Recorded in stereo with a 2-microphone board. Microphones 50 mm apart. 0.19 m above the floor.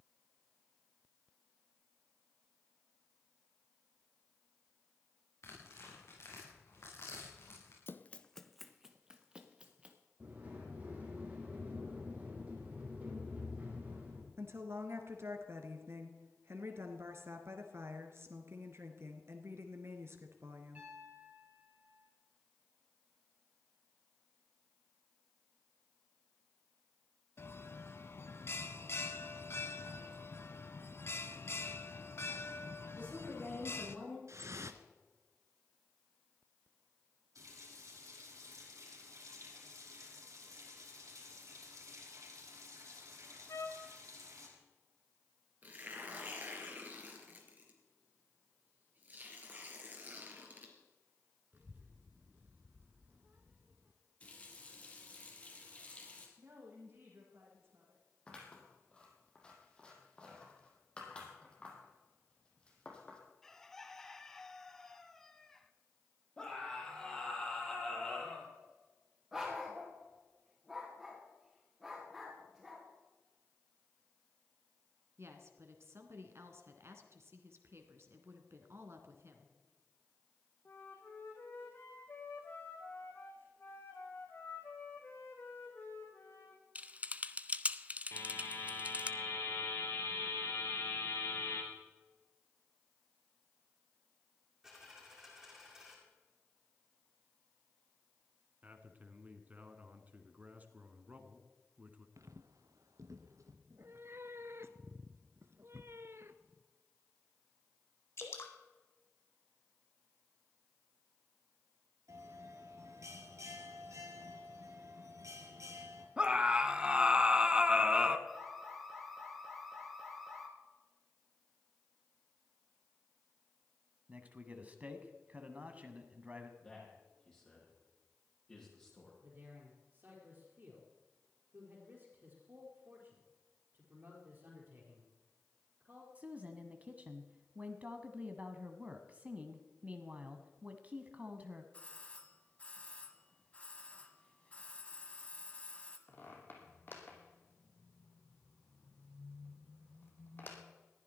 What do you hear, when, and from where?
5.4 s tearing paper: 55° left (ahead or behind), 6.5 m
7.9 s running footsteps: 50° left (ahead or behind), 0.5 m; by 10.0 s 20° right (ahead or behind), 2 m
10.2 s a sliding door: 25° right (ahead or behind), 5 m
14.4 s a woman speaking: 55° right (ahead or behind), 2.5 m
20.8 s a piano: 30° right (ahead or behind), 7 m
27.4 s a bell: 50° left (ahead or behind), 0.9 m
33.0 s a woman speaking: 25° left (ahead or behind), 8.5 m
34.3 s dripping: 65° right (ahead or behind), 1.1 m
37.4 s a running tap: 75° right (ahead or behind), 5.5 m
43.5 s a trumpet: 75° left (ahead or behind), 1.3 m
45.6 s tearing paper: 35° right (ahead or behind), 3.5 m
51.5 s a child speaking: 35° right (ahead or behind), 1.3 m
54.2 s a running tap: 30° left (ahead or behind), 4 m
56.4 s a woman speaking: 45° right (ahead or behind), 9.5 m
58.3 s scissors: 20° left (ahead or behind), 3.5 m
63.4 s a bird: 10° left (ahead or behind), 1.0 m
66.4 s a scream: 15° left (ahead or behind), 6.5 m
69.3 s a dog barking: 5° right (ahead or behind), 5.5 m
75.2 s a woman speaking: 55° right (ahead or behind), 2.5 m
80.7 s a flute: 45° left (ahead or behind), 2.5 m
86.8 s typing on a keyboard: 30° right (ahead or behind), 0.6 m
88.1 s a buzzer: 55° left (ahead or behind), 3.5 m
94.6 s a dropped coin: 5° right (ahead or behind), 6.5 m
98.6 s a man speaking: 30° right (ahead or behind), 1.8 m
102.2 s footsteps: 70° right (ahead or behind), 0.7 m; by 103.5 s 85° right, 2.5 m
103.7 s a cat meowing: 50° right (ahead or behind), 0.8 m
108.2 s dripping: 50° left (ahead or behind), 2 m
112.1 s a bell: 75° right (ahead or behind), 3 m
116.2 s a scream: 20° right (ahead or behind), 1.6 m
118.3 s an alarm: centre (ahead or behind), 3 m
124.1 s a man speaking: 30° right (ahead or behind), 1.7 m
126.6 s a man speaking: 15° left (ahead or behind), 9 m
129.2 s a man speaking: 40° right (ahead or behind), 4.5 m
136.2 s a woman speaking: 30° right (ahead or behind), 1.2 m
141.7 s a doorbell: 25° left (ahead or behind), 1.6 m
146.1 s a squeak: 45° left (ahead or behind), 3 m